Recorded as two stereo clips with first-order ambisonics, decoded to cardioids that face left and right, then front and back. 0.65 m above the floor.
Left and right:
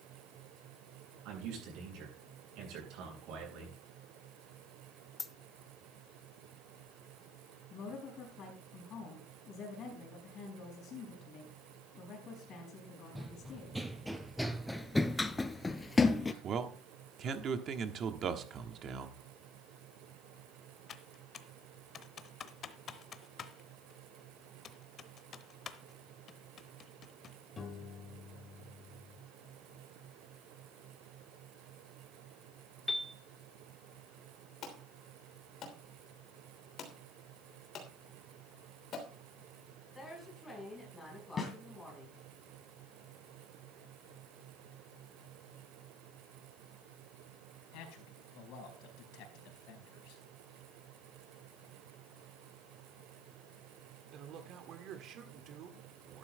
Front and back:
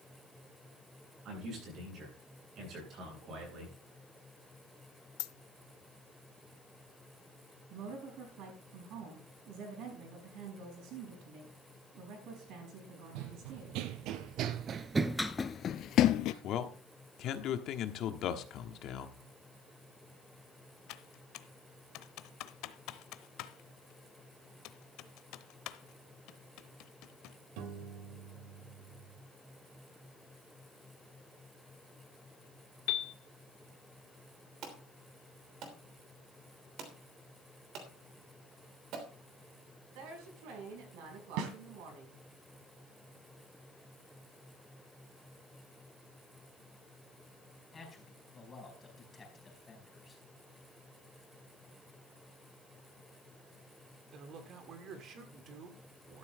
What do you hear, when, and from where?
1.2 s a man speaking: 125° right, 9.5 m
5.2 s a dropped coin: 15° left, 0.8 m
7.7 s a woman speaking: 145° left, 4.5 m
13.2 s running footsteps: 175° right, 1.5 m; by 16.3 s 15° left, 1.0 m
16.4 s a man speaking: 40° right, 1.3 m
20.9 s typing on a keyboard: 30° left, 0.8 m
27.6 s a piano: 160° left, 2 m
32.9 s a piano: 10° left, 1.7 m
34.6 s an alarm: 145° left, 3 m
40.0 s a woman speaking: 175° left, 6 m
41.4 s a snare drum: 155° left, 2.5 m
47.7 s a man speaking: 75° left, 4.5 m
54.1 s a man speaking: 135° right, 1.9 m